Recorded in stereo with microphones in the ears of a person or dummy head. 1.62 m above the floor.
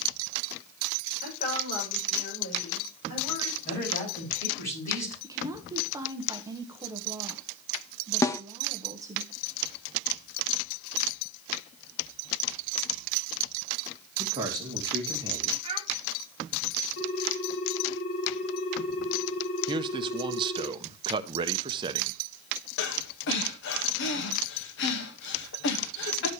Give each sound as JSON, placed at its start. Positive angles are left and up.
{"t": 1.2, "sound": "a woman speaking", "side_deg": 40, "distance_m": 6.5}
{"t": 3.6, "sound": "a woman speaking", "side_deg": 45, "distance_m": 9.5}
{"t": 5.2, "sound": "a woman speaking", "side_deg": -15, "distance_m": 1.3}
{"t": 8.2, "sound": "a snare drum", "side_deg": 15, "distance_m": 0.5}
{"t": 14.2, "sound": "a man speaking", "side_deg": -20, "distance_m": 2.5}
{"t": 15.6, "sound": "a child speaking", "side_deg": -25, "distance_m": 1.9}
{"t": 17.0, "sound": "a ringtone", "side_deg": 50, "distance_m": 4.0}
{"t": 19.7, "sound": "a man speaking", "side_deg": -25, "distance_m": 0.8}
{"t": 22.8, "sound": "breathing", "side_deg": 65, "distance_m": 1.6}